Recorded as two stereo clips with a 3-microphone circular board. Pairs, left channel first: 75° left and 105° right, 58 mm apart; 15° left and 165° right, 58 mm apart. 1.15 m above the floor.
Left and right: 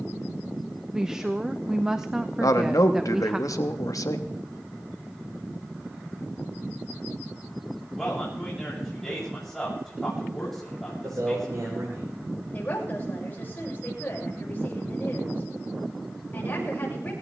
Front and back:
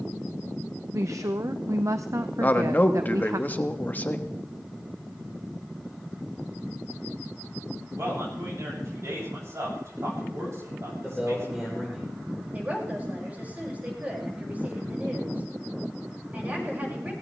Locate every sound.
0.9 s a woman speaking: 175° left, 0.7 m
2.4 s a man speaking: 75° left, 1.4 m
8.0 s a man speaking: 160° left, 7.5 m
11.0 s a man speaking: 85° right, 8.5 m
12.5 s a woman speaking: 130° left, 6 m